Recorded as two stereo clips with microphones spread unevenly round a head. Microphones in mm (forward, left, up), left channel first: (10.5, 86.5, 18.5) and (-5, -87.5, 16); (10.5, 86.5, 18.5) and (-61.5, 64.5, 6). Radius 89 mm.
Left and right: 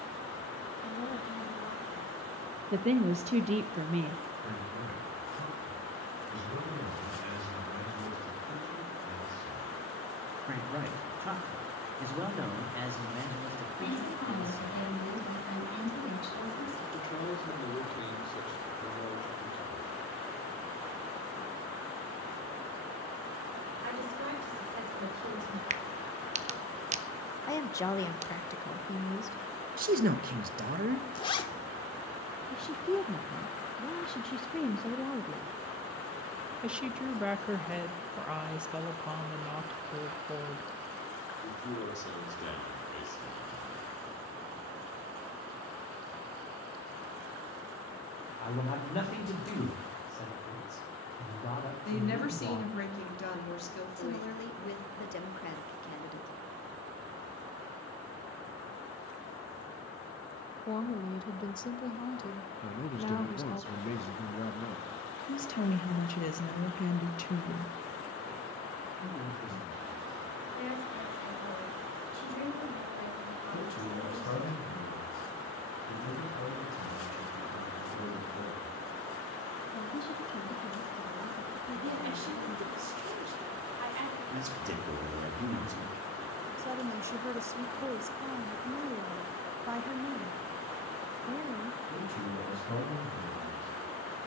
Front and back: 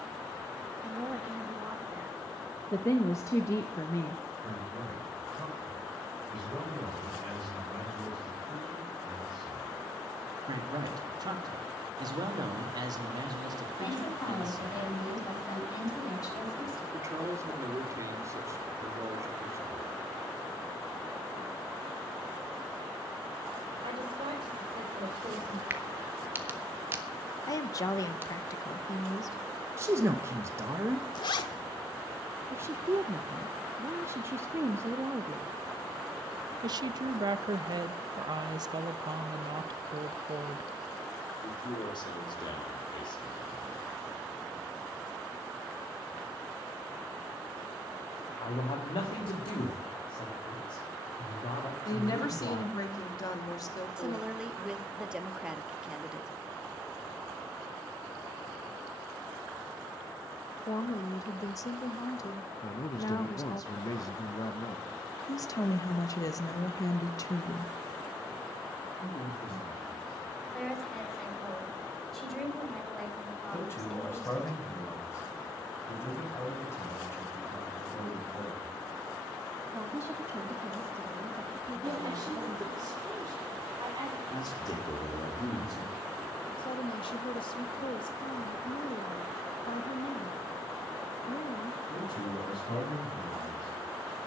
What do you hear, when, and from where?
0.8 s a woman speaking: 130° left, 1.9 m
2.7 s a woman speaking: 45° right, 0.5 m
4.4 s a man speaking: 75° right, 5 m
10.5 s a man speaking: 170° right, 2 m
13.8 s a woman speaking: 50° left, 6 m
16.9 s a man speaking: 150° left, 2.5 m
23.8 s a woman speaking: 120° right, 4.5 m
25.7 s a crack: 120° right, 0.8 m
27.5 s a woman speaking: 25° left, 0.8 m
29.8 s a man speaking: 120° right, 0.9 m
31.1 s a zipper: 20° left, 1.0 m
32.5 s a woman speaking: 170° left, 0.6 m
36.6 s a woman speaking: straight behind, 0.5 m
41.4 s a man speaking: 35° left, 2.5 m
48.4 s a man speaking: 30° left, 2 m
51.9 s a woman speaking: 55° left, 2 m
54.0 s a woman speaking: 120° left, 1.3 m
60.7 s a woman speaking: 35° left, 0.7 m
62.6 s a man speaking: 40° left, 0.9 m
65.3 s a woman speaking: 55° left, 1.0 m
69.0 s a man speaking: 15° left, 2 m
70.5 s a woman speaking: 105° left, 4 m
73.5 s a man speaking: 75° left, 5 m
79.7 s a woman speaking: 130° left, 1.9 m
81.7 s a woman speaking: 100° right, 3 m
84.3 s a man speaking: 45° right, 2.5 m
86.6 s a woman speaking: 20° right, 0.9 m
91.9 s a man speaking: 35° left, 6 m